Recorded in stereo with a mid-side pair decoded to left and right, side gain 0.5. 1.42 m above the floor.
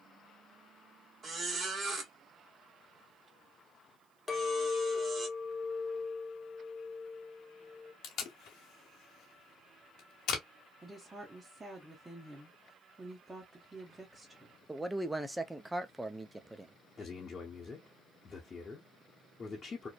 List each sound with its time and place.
1.2 s a squeak: 40° right, 1.4 m
4.3 s a clink: 20° left, 1.0 m
8.0 s tape being pulled: 70° left, 1.0 m
10.8 s a woman speaking: 20° right, 0.9 m
14.7 s a man speaking: 10° right, 0.5 m
17.0 s a man speaking: 35° left, 0.8 m